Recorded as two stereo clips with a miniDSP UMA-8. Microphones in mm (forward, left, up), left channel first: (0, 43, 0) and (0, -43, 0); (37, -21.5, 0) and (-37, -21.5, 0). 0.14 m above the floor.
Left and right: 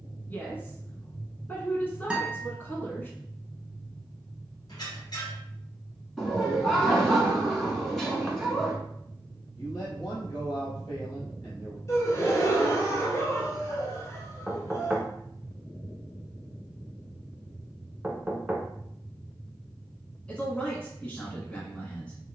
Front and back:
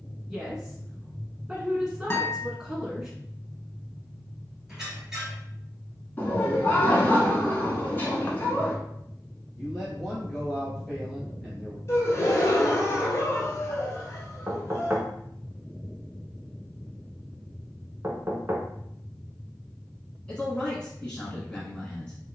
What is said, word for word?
Yes, but who decides what colors? You let one go out failing, and there was... It's all right, he shouted, grabbing my hand.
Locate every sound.
0.3 s a woman speaking: 115° left, 1.1 m
2.1 s a guitar: 15° right, 0.6 m
4.7 s a squeak: 100° left, 1.5 m
6.2 s laughter: 10° left, 1.3 m
9.6 s a man speaking: 95° left, 1.9 m
11.9 s a gasp: 45° left, 1.1 m
14.5 s knocking: 160° right, 0.8 m
20.3 s a man speaking: 45° left, 1.0 m